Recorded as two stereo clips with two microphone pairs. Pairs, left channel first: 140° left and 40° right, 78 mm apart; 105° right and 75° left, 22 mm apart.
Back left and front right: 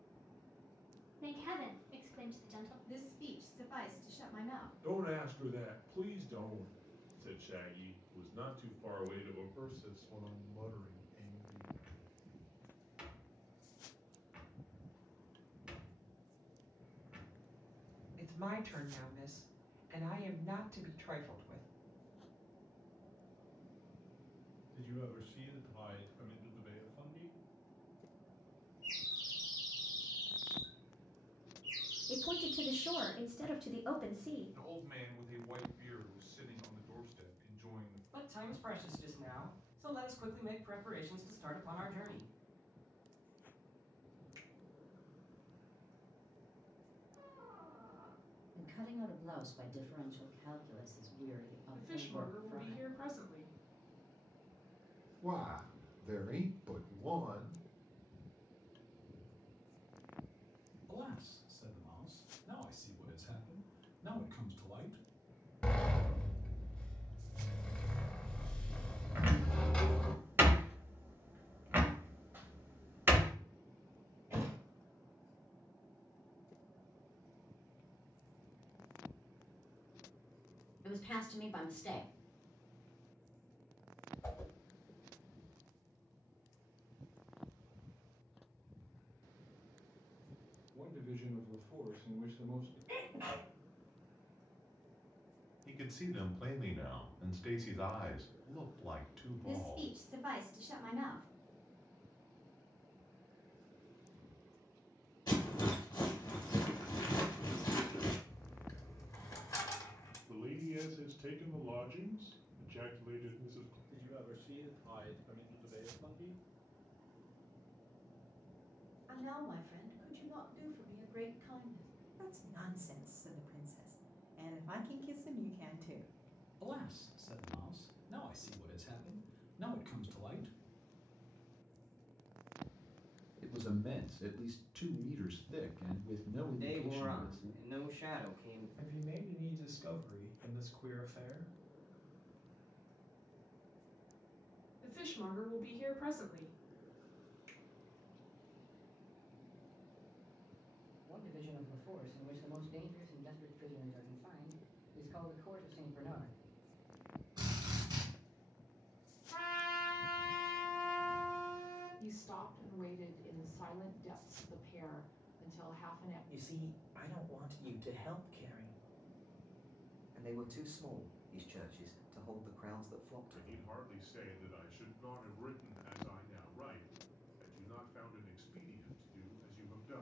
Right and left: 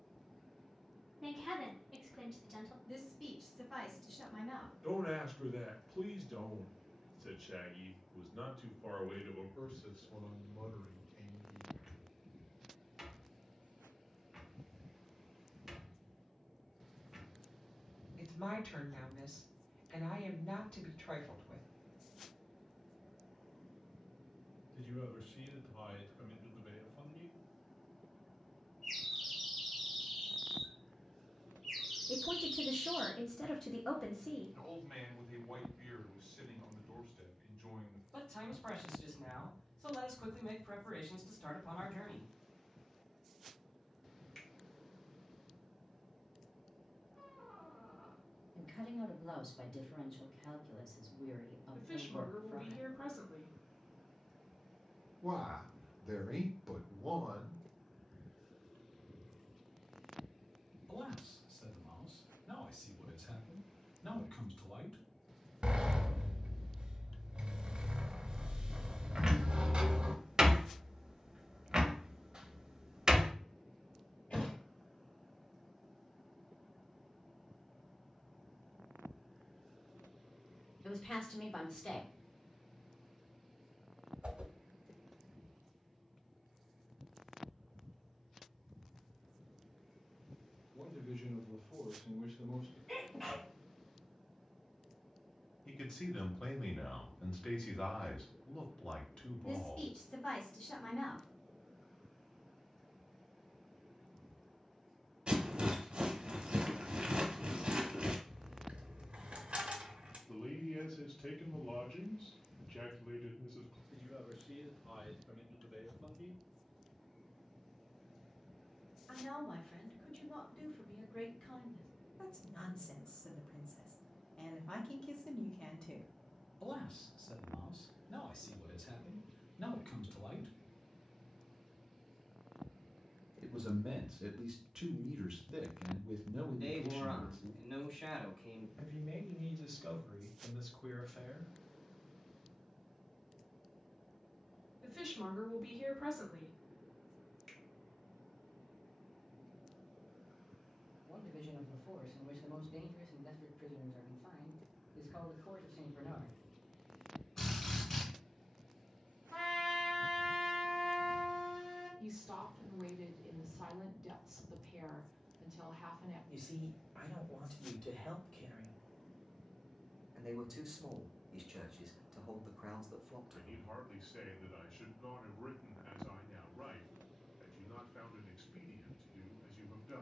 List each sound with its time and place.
1.2 s a woman speaking: 15° right, 1.3 m; by 2.8 s 105° right, 1.0 m
2.9 s a woman speaking: 170° right, 1.7 m
4.8 s a man speaking: 20° right, 0.9 m
9.6 s a man speaking: 100° right, 1.5 m
11.8 s a cupboard door: 15° left, 0.6 m
18.2 s a woman speaking: 85° right, 2 m
24.7 s a man speaking: 115° right, 1.8 m
28.8 s a bird: 30° right, 0.8 m
32.1 s a woman speaking: 110° right, 0.6 m
34.5 s a man speaking: 90° right, 2 m
38.1 s a man speaking: 95° right, 1.9 m
44.4 s a finger snap: 40° right, 1.1 m
47.1 s a squeak: 20° right, 0.6 m
48.5 s a woman speaking: 55° right, 1.3 m
51.7 s a woman speaking: 125° right, 1.2 m
55.2 s a man speaking: 10° left, 0.6 m
60.9 s a man speaking: 70° right, 1.9 m
65.6 s a sliding door: 70° left, 0.5 m
69.2 s a cupboard door: 25° left, 0.5 m
74.3 s a thud: 95° right, 2 m
80.8 s a woman speaking: 150° right, 1.3 m
84.2 s a whoosh: 90° left, 0.7 m
90.7 s a man speaking: 40° right, 1.0 m
92.9 s a sneeze: 50° right, 1.3 m
95.7 s a man speaking: 125° right, 0.9 m
99.4 s a woman speaking: 110° right, 1.2 m
105.3 s a rattle: 115° left, 0.8 m
108.3 s a dropped coin: 95° left, 0.6 m
110.3 s a man speaking: 75° right, 0.7 m
113.9 s a man speaking: 25° right, 1.3 m
119.1 s a woman speaking: 80° right, 1.4 m
122.2 s a woman speaking: 85° right, 0.7 m
126.6 s a man speaking: 120° right, 0.9 m
133.4 s a man speaking: 45° left, 0.6 m
136.5 s a man speaking: 50° right, 1.5 m
138.8 s a man speaking: 30° right, 1.0 m
144.8 s a woman speaking: 170° left, 1.3 m
147.5 s a finger snap: 30° right, 1.3 m
151.1 s a man speaking: 100° right, 1.1 m
157.4 s a drill: 40° right, 1.6 m
159.3 s a trumpet: straight behind, 0.8 m
162.0 s a woman speaking: 125° left, 0.8 m
166.3 s a man speaking: 90° right, 1.9 m
170.2 s a man speaking: 20° left, 0.7 m
173.3 s a man speaking: 145° right, 0.8 m